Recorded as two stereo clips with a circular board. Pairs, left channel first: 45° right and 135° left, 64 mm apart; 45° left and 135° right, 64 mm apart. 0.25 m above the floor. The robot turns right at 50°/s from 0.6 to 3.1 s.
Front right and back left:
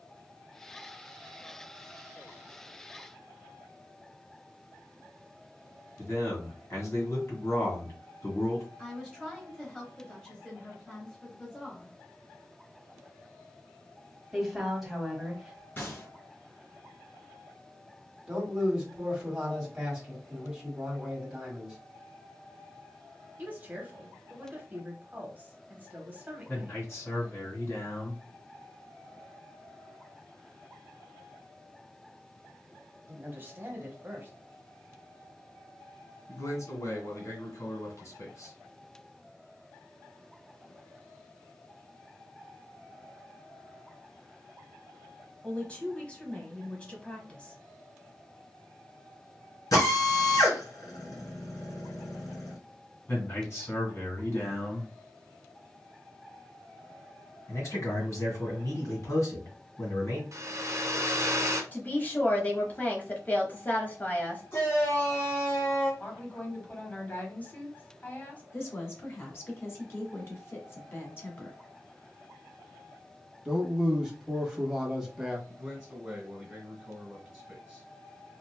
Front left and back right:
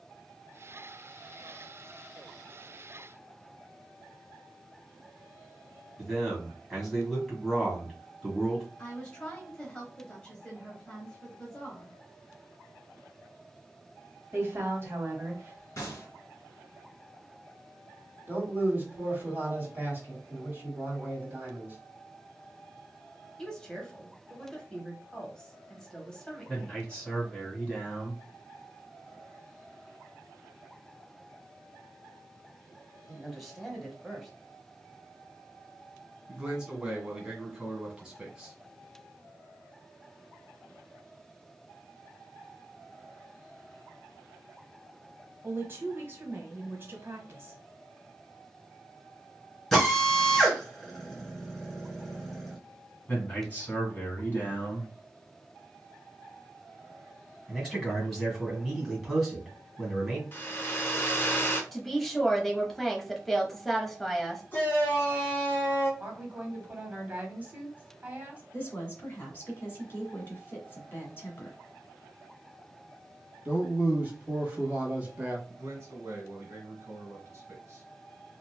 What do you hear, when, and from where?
6.0 s a man speaking: 45° right, 2.5 m
8.8 s a woman speaking: 10° left, 1.3 m
14.3 s a woman speaking: 135° right, 1.5 m
15.8 s a gunshot: 10° left, 2 m
18.3 s a man speaking: 155° right, 1.7 m
23.4 s a woman speaking: 110° left, 1.1 m
26.5 s a man speaking: 20° right, 2 m
33.1 s a man speaking: 135° left, 1.1 m
36.3 s a man speaking: 55° right, 1.8 m
45.4 s a woman speaking: 110° right, 1.2 m
49.7 s a drill: 35° right, 2 m
53.1 s a man speaking: 10° right, 2.0 m
57.5 s a man speaking: 40° right, 2.5 m
60.3 s a hair dryer: 100° left, 0.8 m
61.7 s a woman speaking: 35° right, 1.0 m
64.5 s a shout: straight ahead, 2.0 m
66.0 s a woman speaking: 85° right, 1.2 m
68.5 s a woman speaking: straight ahead, 1.6 m
73.5 s a man speaking: 155° right, 1.0 m
75.5 s a man speaking: 150° right, 1.8 m